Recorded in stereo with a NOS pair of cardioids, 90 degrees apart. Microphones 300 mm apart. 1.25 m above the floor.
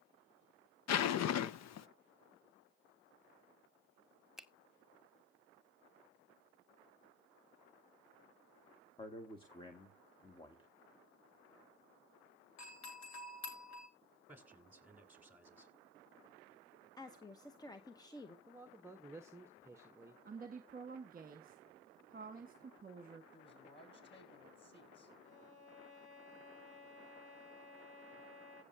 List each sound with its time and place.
0.9 s a zipper: 60° left, 0.8 m
4.4 s a finger snap: straight ahead, 1.2 m
9.0 s a man speaking: 15° left, 1.9 m
12.6 s a doorbell: 65° left, 4.5 m
14.3 s a man speaking: 5° right, 4 m
17.0 s a woman speaking: 15° left, 1.0 m
18.5 s a man speaking: 10° right, 1.0 m
20.2 s a woman speaking: 30° right, 1.5 m
23.3 s a man speaking: 20° left, 8.5 m
25.2 s a violin: 35° left, 8.5 m